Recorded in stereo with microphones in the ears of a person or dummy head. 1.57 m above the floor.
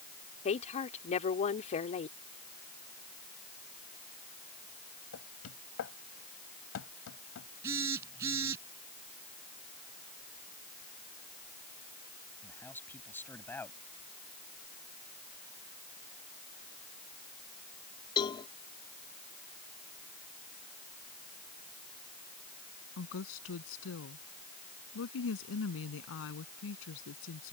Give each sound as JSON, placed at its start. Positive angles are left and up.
{"t": 0.5, "sound": "a woman speaking", "side_deg": 30}
{"t": 5.1, "sound": "knocking", "side_deg": 85}
{"t": 7.6, "sound": "a phone buzzing", "side_deg": -20}
{"t": 12.4, "sound": "a man speaking", "side_deg": 10}
{"t": 18.2, "sound": "a cowbell", "side_deg": 15}
{"t": 23.0, "sound": "a woman speaking", "side_deg": 85}